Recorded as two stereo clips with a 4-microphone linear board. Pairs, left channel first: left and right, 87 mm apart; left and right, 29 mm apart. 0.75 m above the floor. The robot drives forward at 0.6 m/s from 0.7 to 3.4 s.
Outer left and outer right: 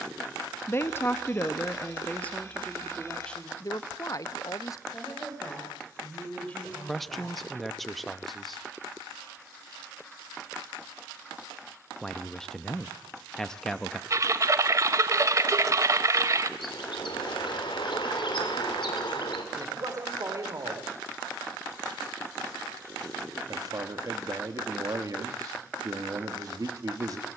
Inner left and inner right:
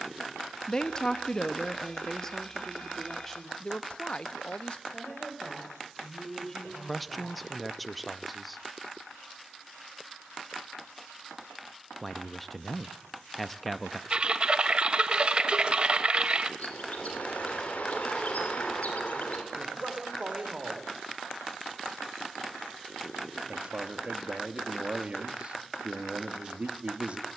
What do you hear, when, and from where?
0.7 s a woman speaking: 30° left (ahead or behind), 0.7 m; by 3.5 s 10° left (ahead or behind), 1.9 m
3.6 s a man speaking: 40° left (ahead or behind), 0.6 m
4.9 s a woman speaking: 20° left (ahead or behind), 3.5 m
6.9 s a man speaking: centre (ahead or behind), 0.5 m
12.0 s a man speaking: 5° left (ahead or behind), 0.7 m
14.1 s typing on a keyboard: 35° right (ahead or behind), 0.8 m
16.6 s a bird: 65° left (ahead or behind), 2.5 m
19.5 s a man speaking: 45° right (ahead or behind), 3 m
23.5 s a man speaking: 45° right (ahead or behind), 1.5 m